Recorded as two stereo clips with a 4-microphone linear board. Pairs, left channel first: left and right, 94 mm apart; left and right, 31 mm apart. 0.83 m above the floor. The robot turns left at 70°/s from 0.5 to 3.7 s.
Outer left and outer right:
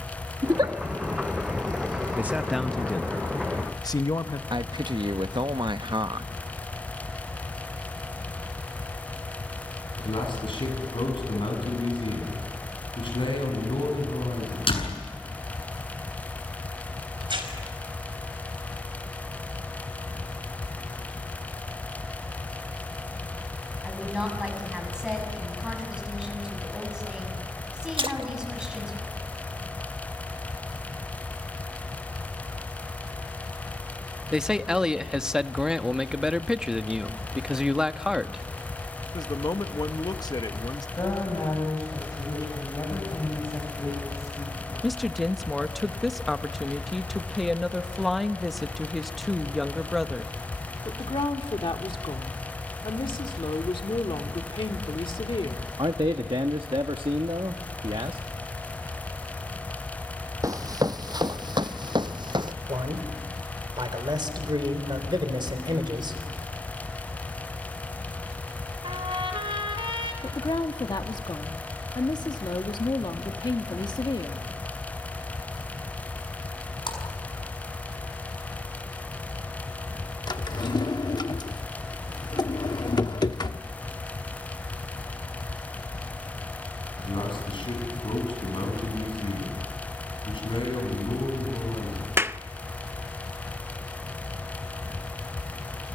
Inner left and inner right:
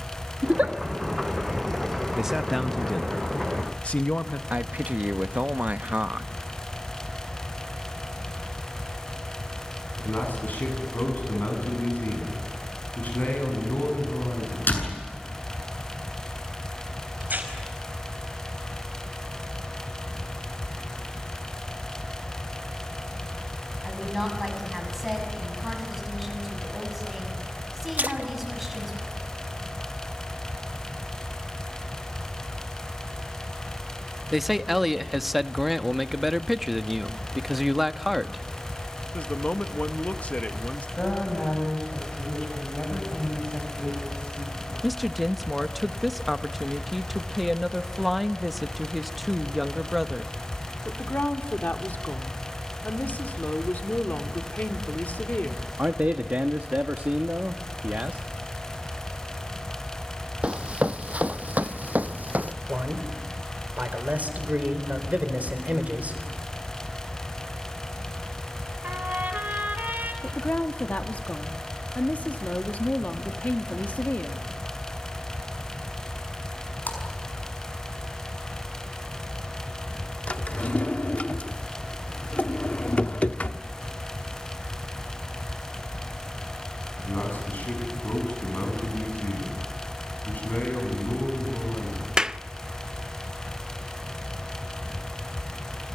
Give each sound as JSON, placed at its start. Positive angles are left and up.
{"t": 0.4, "sound": "a giggle", "side_deg": -45, "distance_m": 1.7}
{"t": 2.2, "sound": "a man speaking", "azimuth_deg": -150, "distance_m": 0.7}
{"t": 4.5, "sound": "a man speaking", "side_deg": -55, "distance_m": 0.7}
{"t": 10.0, "sound": "a man speaking", "side_deg": 65, "distance_m": 9.0}
{"t": 14.7, "sound": "a door slam", "side_deg": 70, "distance_m": 7.5}
{"t": 17.2, "sound": "tearing paper", "side_deg": -60, "distance_m": 5.5}
{"t": 23.8, "sound": "a woman speaking", "side_deg": -10, "distance_m": 7.0}
{"t": 28.0, "sound": "a splash", "side_deg": -65, "distance_m": 1.2}
{"t": 34.3, "sound": "a man speaking", "side_deg": -10, "distance_m": 0.9}
{"t": 39.1, "sound": "a man speaking", "side_deg": 45, "distance_m": 1.1}
{"t": 41.0, "sound": "a woman speaking", "side_deg": 35, "distance_m": 5.5}
{"t": 44.8, "sound": "a woman speaking", "side_deg": 0, "distance_m": 0.9}
{"t": 50.9, "sound": "a woman speaking", "side_deg": 60, "distance_m": 1.7}
{"t": 55.8, "sound": "a man speaking", "side_deg": -65, "distance_m": 1.0}
{"t": 60.4, "sound": "running footsteps", "side_deg": -40, "distance_m": 1.2}
{"t": 62.7, "sound": "a man speaking", "side_deg": -55, "distance_m": 3.5}
{"t": 68.8, "sound": "a trumpet", "side_deg": -65, "distance_m": 3.5}
{"t": 70.2, "sound": "a woman speaking", "side_deg": 50, "distance_m": 1.3}
{"t": 76.9, "sound": "a splash", "side_deg": 60, "distance_m": 5.5}
{"t": 80.3, "sound": "a drawer", "side_deg": 50, "distance_m": 0.8}
{"t": 87.0, "sound": "a man speaking", "side_deg": 65, "distance_m": 8.5}
{"t": 92.2, "sound": "a clap", "side_deg": -25, "distance_m": 0.7}